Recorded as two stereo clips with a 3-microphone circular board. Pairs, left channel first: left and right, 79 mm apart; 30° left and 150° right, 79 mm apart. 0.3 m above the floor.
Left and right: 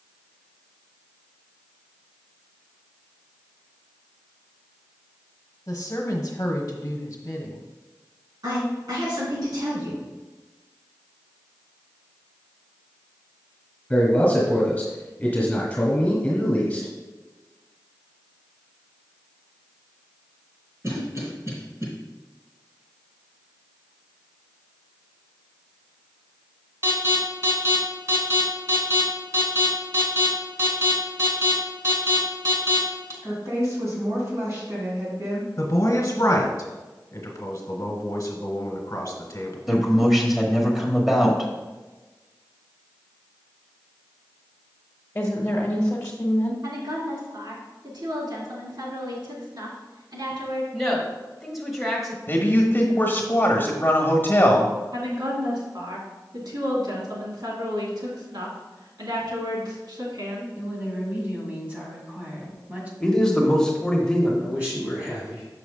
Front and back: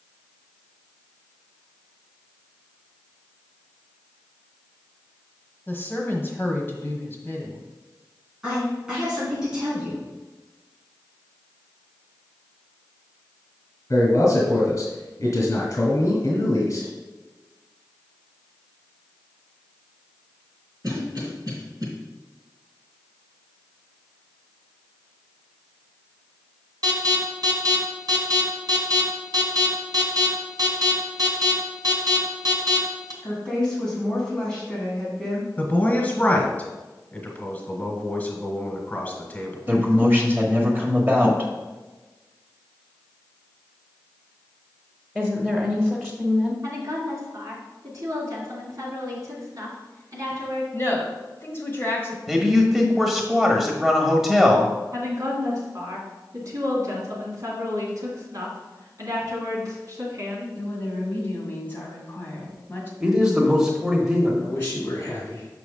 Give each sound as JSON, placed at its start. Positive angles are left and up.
{"t": 5.7, "sound": "a woman speaking", "azimuth_deg": 80, "distance_m": 1.1}
{"t": 8.4, "sound": "a woman speaking", "azimuth_deg": -70, "distance_m": 3.0}
{"t": 13.9, "sound": "a man speaking", "azimuth_deg": 25, "distance_m": 1.8}
{"t": 20.8, "sound": "a cough", "azimuth_deg": -130, "distance_m": 3.0}
{"t": 26.8, "sound": "an alarm", "azimuth_deg": -130, "distance_m": 2.0}
{"t": 33.2, "sound": "a woman speaking", "azimuth_deg": -45, "distance_m": 3.0}
{"t": 35.6, "sound": "a man speaking", "azimuth_deg": 90, "distance_m": 1.2}
{"t": 39.7, "sound": "a man speaking", "azimuth_deg": 180, "distance_m": 1.4}
{"t": 45.1, "sound": "a woman speaking", "azimuth_deg": 135, "distance_m": 1.3}
{"t": 46.6, "sound": "a woman speaking", "azimuth_deg": -110, "distance_m": 3.0}
{"t": 50.7, "sound": "a woman speaking", "azimuth_deg": 0, "distance_m": 1.8}
{"t": 52.3, "sound": "a man speaking", "azimuth_deg": 130, "distance_m": 1.4}
{"t": 54.9, "sound": "a woman speaking", "azimuth_deg": -110, "distance_m": 2.5}
{"t": 60.5, "sound": "a woman speaking", "azimuth_deg": -25, "distance_m": 2.0}
{"t": 63.0, "sound": "a man speaking", "azimuth_deg": 150, "distance_m": 1.2}
{"t": 64.4, "sound": "a man speaking", "azimuth_deg": -25, "distance_m": 2.5}